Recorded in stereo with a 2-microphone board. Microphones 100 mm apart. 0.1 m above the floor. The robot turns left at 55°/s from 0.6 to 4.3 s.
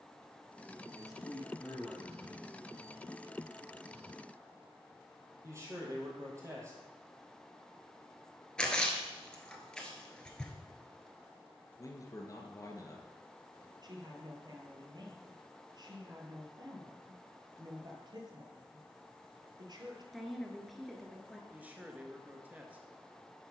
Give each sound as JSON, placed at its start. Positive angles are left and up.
{"t": 0.9, "sound": "a man speaking", "azimuth_deg": 55, "distance_m": 3.0}
{"t": 5.4, "sound": "a man speaking", "side_deg": -30, "distance_m": 2.5}
{"t": 8.6, "sound": "a splash", "side_deg": 10, "distance_m": 1.2}
{"t": 11.8, "sound": "a man speaking", "side_deg": 35, "distance_m": 1.3}
{"t": 13.8, "sound": "a woman speaking", "side_deg": -45, "distance_m": 2.0}
{"t": 20.1, "sound": "a woman speaking", "side_deg": 0, "distance_m": 1.3}
{"t": 21.5, "sound": "a man speaking", "side_deg": -15, "distance_m": 1.2}